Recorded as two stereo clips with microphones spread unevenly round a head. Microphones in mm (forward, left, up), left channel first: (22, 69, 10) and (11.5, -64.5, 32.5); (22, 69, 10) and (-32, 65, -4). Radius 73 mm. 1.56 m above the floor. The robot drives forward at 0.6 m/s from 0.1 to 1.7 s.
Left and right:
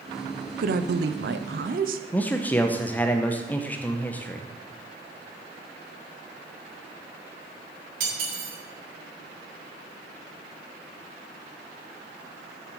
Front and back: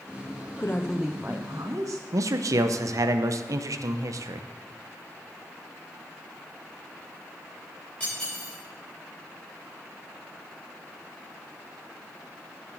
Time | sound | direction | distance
0.6 | a woman speaking | 70° right | 0.6 m
2.1 | a man speaking | 170° left | 0.7 m
8.0 | cutlery clinking | 70° right | 4 m